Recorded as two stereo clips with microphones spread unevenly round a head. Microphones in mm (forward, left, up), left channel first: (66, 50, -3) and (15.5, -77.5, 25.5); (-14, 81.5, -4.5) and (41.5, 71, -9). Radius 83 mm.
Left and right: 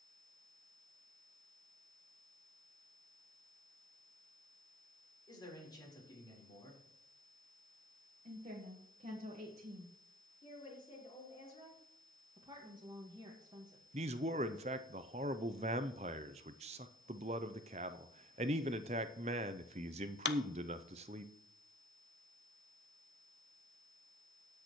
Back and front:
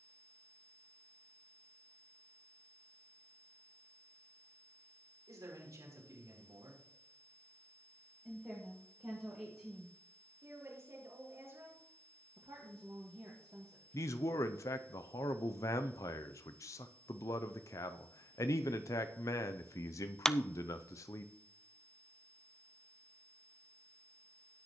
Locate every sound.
5.3 s a man speaking: 5° left, 4 m
8.2 s a woman speaking: 75° right, 1.6 m
10.4 s a woman speaking: 15° left, 4 m
12.4 s a woman speaking: 60° right, 1.6 m
13.9 s a man speaking: 155° right, 0.5 m
20.2 s a clap: 90° left, 0.6 m